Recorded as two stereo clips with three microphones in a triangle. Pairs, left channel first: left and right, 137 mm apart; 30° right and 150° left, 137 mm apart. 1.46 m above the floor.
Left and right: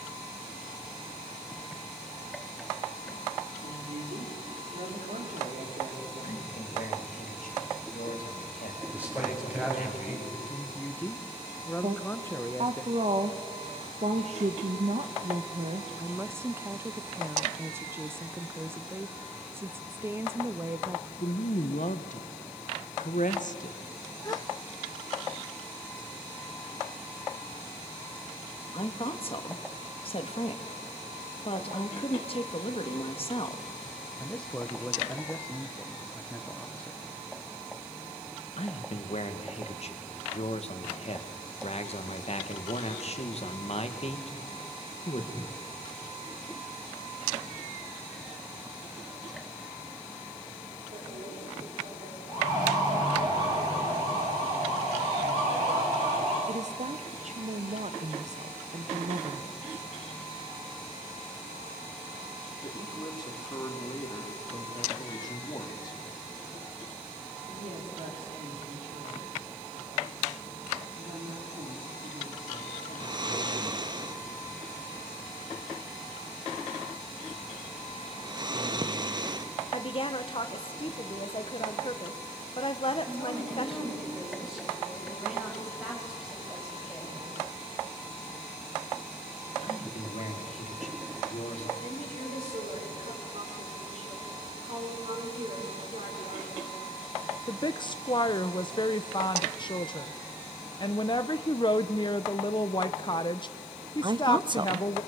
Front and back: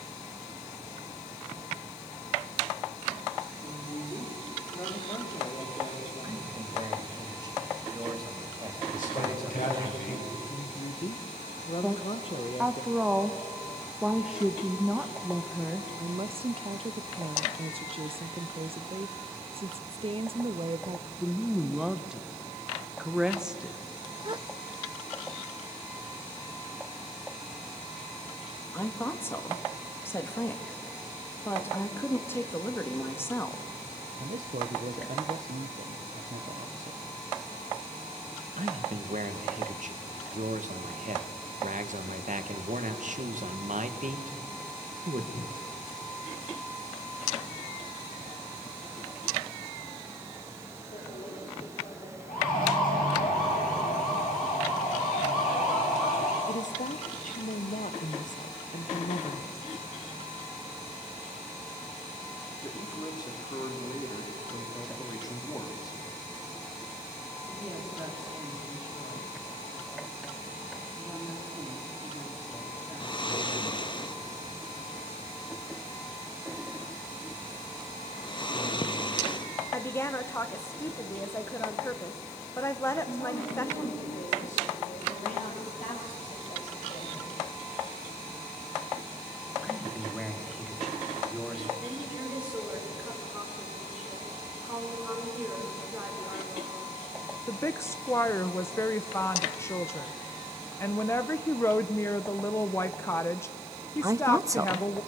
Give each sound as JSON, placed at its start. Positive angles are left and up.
{"t": 3.6, "sound": "a man speaking", "azimuth_deg": -100, "distance_m": 4.5}
{"t": 6.2, "sound": "a man speaking", "azimuth_deg": 90, "distance_m": 3.0}
{"t": 8.9, "sound": "a man speaking", "azimuth_deg": -10, "distance_m": 7.5}
{"t": 10.5, "sound": "a man speaking", "azimuth_deg": 15, "distance_m": 1.1}
{"t": 11.8, "sound": "a woman speaking", "azimuth_deg": -125, "distance_m": 1.2}
{"t": 16.0, "sound": "a woman speaking", "azimuth_deg": -165, "distance_m": 0.5}
{"t": 21.2, "sound": "a woman speaking", "azimuth_deg": 65, "distance_m": 1.3}
{"t": 24.2, "sound": "a gasp", "azimuth_deg": 130, "distance_m": 0.5}
{"t": 28.7, "sound": "a woman speaking", "azimuth_deg": 40, "distance_m": 1.7}
{"t": 34.2, "sound": "a man speaking", "azimuth_deg": 170, "distance_m": 1.0}
{"t": 38.6, "sound": "a man speaking", "azimuth_deg": 130, "distance_m": 1.7}
{"t": 45.3, "sound": "a cupboard door", "azimuth_deg": 0, "distance_m": 0.6}
{"t": 50.9, "sound": "a woman speaking", "azimuth_deg": -60, "distance_m": 5.0}
{"t": 52.3, "sound": "a siren", "azimuth_deg": -30, "distance_m": 9.0}
{"t": 56.5, "sound": "a woman speaking", "azimuth_deg": -55, "distance_m": 1.0}
{"t": 62.6, "sound": "a man speaking", "azimuth_deg": 30, "distance_m": 2.5}
{"t": 67.5, "sound": "a woman speaking", "azimuth_deg": -125, "distance_m": 4.5}
{"t": 73.0, "sound": "snoring", "azimuth_deg": -55, "distance_m": 0.8}
{"t": 79.7, "sound": "a woman speaking", "azimuth_deg": 40, "distance_m": 1.5}
{"t": 83.0, "sound": "a woman speaking", "azimuth_deg": -5, "distance_m": 6.5}
{"t": 89.6, "sound": "a man speaking", "azimuth_deg": 55, "distance_m": 3.0}
{"t": 91.8, "sound": "a woman speaking", "azimuth_deg": -130, "distance_m": 6.0}
{"t": 97.5, "sound": "a woman speaking", "azimuth_deg": 35, "distance_m": 0.6}
{"t": 104.0, "sound": "a woman speaking", "azimuth_deg": -145, "distance_m": 0.7}